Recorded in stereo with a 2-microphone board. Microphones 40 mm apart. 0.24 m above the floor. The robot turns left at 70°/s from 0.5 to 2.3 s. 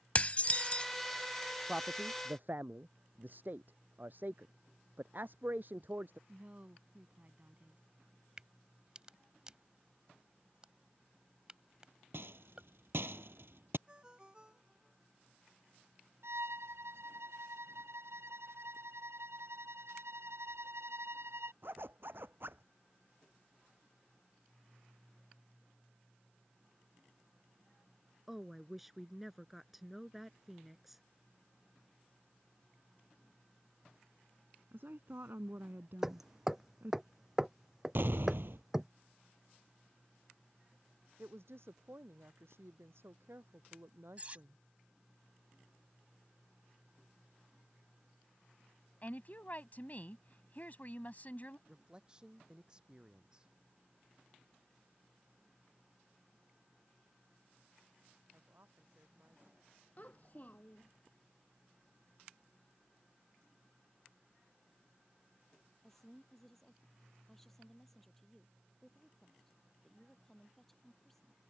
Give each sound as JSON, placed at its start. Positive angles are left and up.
{"t": 0.1, "sound": "dishes clattering", "side_deg": 35}
{"t": 1.7, "sound": "a man speaking", "side_deg": -5}
{"t": 6.3, "sound": "a woman speaking", "side_deg": -40}
{"t": 8.4, "sound": "a crack", "side_deg": -20}
{"t": 12.1, "sound": "a rattle", "side_deg": -70}
{"t": 13.9, "sound": "a ringtone", "side_deg": -20}
{"t": 16.2, "sound": "a violin", "side_deg": -80}
{"t": 21.6, "sound": "a zipper", "side_deg": -60}
{"t": 28.3, "sound": "a woman speaking", "side_deg": 0}
{"t": 34.7, "sound": "a woman speaking", "side_deg": -60}
{"t": 36.0, "sound": "hammering", "side_deg": -10}
{"t": 38.0, "sound": "an explosion", "side_deg": -65}
{"t": 41.2, "sound": "a woman speaking", "side_deg": -80}
{"t": 44.2, "sound": "cutlery clinking", "side_deg": -35}
{"t": 49.0, "sound": "a woman speaking", "side_deg": 45}
{"t": 51.7, "sound": "a man speaking", "side_deg": -20}
{"t": 58.3, "sound": "a woman speaking", "side_deg": -60}
{"t": 60.0, "sound": "a child speaking", "side_deg": 45}
{"t": 65.8, "sound": "a woman speaking", "side_deg": 10}